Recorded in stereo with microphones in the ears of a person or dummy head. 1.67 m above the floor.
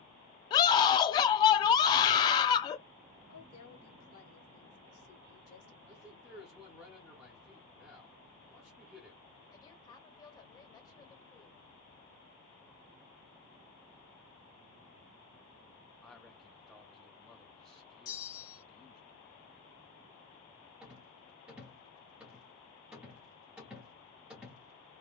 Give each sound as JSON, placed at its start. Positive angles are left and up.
{"t": 0.5, "sound": "a scream", "side_deg": 25, "distance_m": 0.7}
{"t": 3.3, "sound": "a woman speaking", "side_deg": 55, "distance_m": 1.7}
{"t": 5.8, "sound": "a man speaking", "side_deg": -5, "distance_m": 1.1}
{"t": 9.5, "sound": "a woman speaking", "side_deg": 25, "distance_m": 1.3}
{"t": 16.0, "sound": "a man speaking", "side_deg": 5, "distance_m": 0.9}
{"t": 18.1, "sound": "a bell", "side_deg": 65, "distance_m": 1.9}
{"t": 20.8, "sound": "a rattle", "side_deg": -5, "distance_m": 1.3}